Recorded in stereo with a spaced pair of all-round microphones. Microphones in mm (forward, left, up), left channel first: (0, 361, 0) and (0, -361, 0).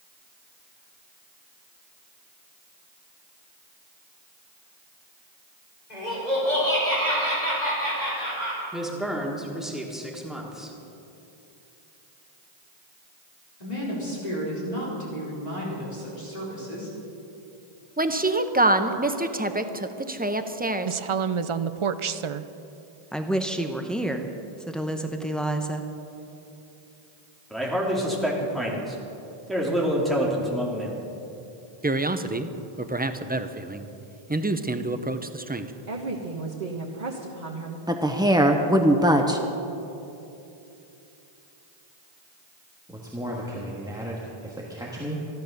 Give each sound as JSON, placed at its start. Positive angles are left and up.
{"t": 5.9, "sound": "laughter", "side_deg": 70, "distance_m": 5.0}
{"t": 8.7, "sound": "a woman speaking", "side_deg": 0, "distance_m": 1.5}
{"t": 13.6, "sound": "a woman speaking", "side_deg": 65, "distance_m": 4.5}
{"t": 18.0, "sound": "a woman speaking", "side_deg": -15, "distance_m": 0.8}
{"t": 20.9, "sound": "a woman speaking", "side_deg": -50, "distance_m": 0.5}
{"t": 23.1, "sound": "a woman speaking", "side_deg": 0, "distance_m": 0.7}
{"t": 27.5, "sound": "a man speaking", "side_deg": 0, "distance_m": 3.0}
{"t": 31.8, "sound": "a man speaking", "side_deg": -15, "distance_m": 0.6}
{"t": 35.9, "sound": "a woman speaking", "side_deg": -70, "distance_m": 1.3}
{"t": 37.9, "sound": "a woman speaking", "side_deg": -5, "distance_m": 0.8}
{"t": 42.9, "sound": "a man speaking", "side_deg": -5, "distance_m": 1.4}